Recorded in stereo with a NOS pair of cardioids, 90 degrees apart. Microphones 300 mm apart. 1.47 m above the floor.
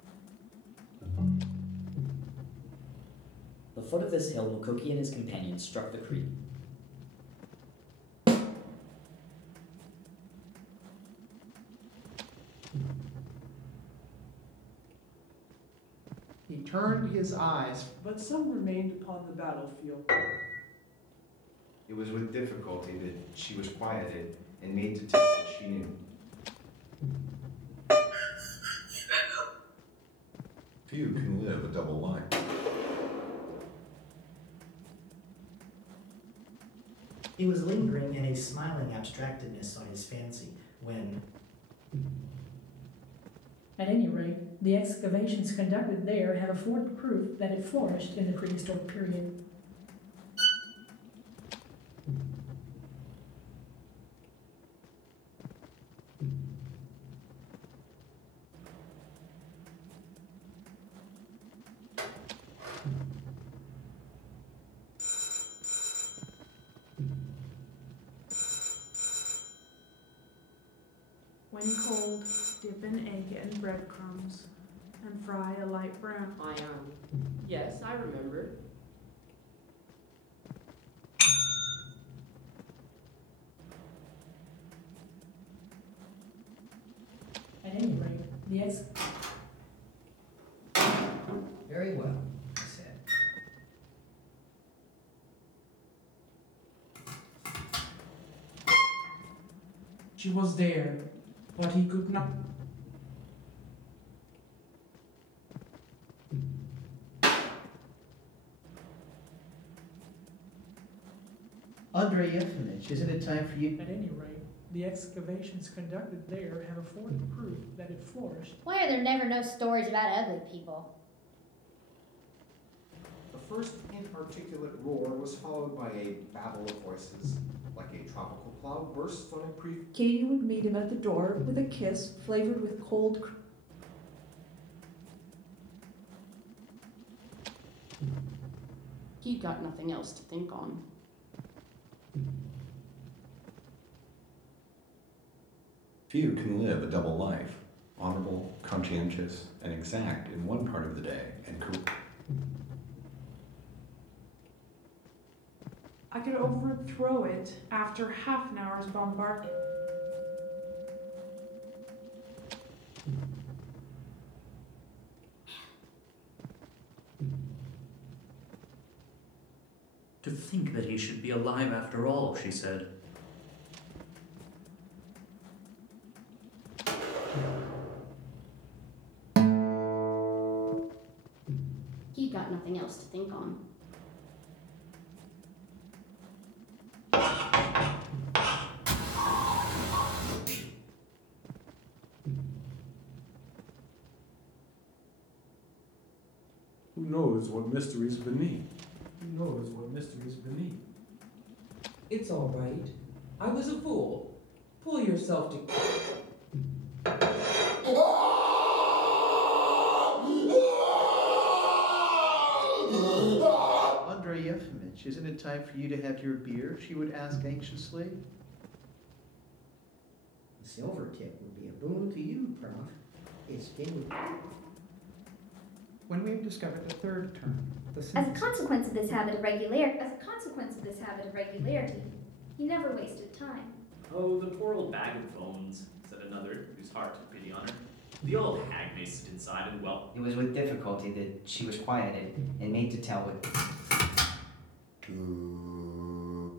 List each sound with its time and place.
1.0 s a ringtone: 10° right, 0.9 m
3.8 s a man speaking: 20° left, 0.9 m
8.3 s a snare drum: 15° right, 0.7 m
16.5 s a woman speaking: 40° right, 0.6 m
18.0 s a woman speaking: 50° left, 0.9 m
20.1 s a piano: 50° left, 1.1 m
21.9 s a man speaking: 40° left, 1.0 m
25.1 s a doorbell: 10° right, 0.6 m
28.1 s breathing: 65° right, 0.5 m
30.9 s a man speaking: 15° right, 1.1 m
32.3 s a gunshot: 20° left, 0.8 m
37.4 s a man speaking: 35° left, 1.4 m
43.8 s a woman speaking: 50° left, 0.8 m
50.4 s a violin: 50° right, 1.5 m
62.0 s a clink: 45° right, 1.3 m
65.0 s a phone ringing: 35° left, 1.6 m
71.5 s a woman speaking: 45° left, 0.7 m
76.4 s a man speaking: 40° right, 0.9 m
81.2 s a bell: 40° left, 0.6 m
87.6 s a woman speaking: 30° right, 1.3 m
89.0 s a door slam: 55° right, 1.4 m
91.7 s a man speaking: 35° left, 1.5 m
93.1 s a flute: 40° right, 1.3 m
97.0 s chopping: 15° left, 1.0 m
98.7 s a violin: 30° left, 1.4 m
100.2 s a woman speaking: 35° left, 1.6 m
107.2 s a clap: 35° right, 1.3 m
111.9 s a man speaking: 30° left, 1.5 m
113.8 s a woman speaking: 5° right, 0.8 m
118.7 s a woman speaking: 15° right, 0.5 m
123.3 s a man speaking: 20° left, 0.8 m
129.9 s a woman speaking: 15° right, 0.7 m
139.2 s a woman speaking: 15° right, 0.5 m
146.1 s a man speaking: 20° right, 0.8 m
151.9 s a clap: 35° right, 0.6 m
156.1 s a woman speaking: 35° right, 0.8 m
159.4 s a clink: 35° left, 1.6 m
165.5 s whispering: 35° left, 1.0 m
170.2 s a man speaking: 50° left, 0.7 m
176.9 s a gunshot: 60° right, 0.8 m
179.4 s a guitar: 35° right, 0.6 m
182.1 s a woman speaking: 20° left, 0.6 m
187.1 s writing: 65° right, 0.9 m
188.9 s a bird: 35° right, 1.3 m
190.5 s a clunk: 30° right, 0.7 m
197.0 s a man speaking: 10° left, 0.6 m
199.2 s a man speaking: 50° right, 1.5 m
202.1 s a woman speaking: 30° left, 1.4 m
205.7 s dishes clattering: 45° right, 1.3 m
207.8 s a scream: 50° right, 1.6 m
214.0 s a man speaking: straight ahead, 0.7 m
220.6 s a man speaking: 35° right, 0.6 m
224.1 s a clunk: straight ahead, 0.5 m
226.1 s a man speaking: 35° right, 0.6 m
228.2 s a woman speaking: 5° left, 0.8 m
230.0 s a woman speaking: 30° left, 1.0 m
234.1 s a man speaking: 35° right, 1.1 m
240.1 s a man speaking: 15° left, 1.3 m
243.4 s chopping: 30° left, 1.2 m
245.0 s singing: 40° right, 0.6 m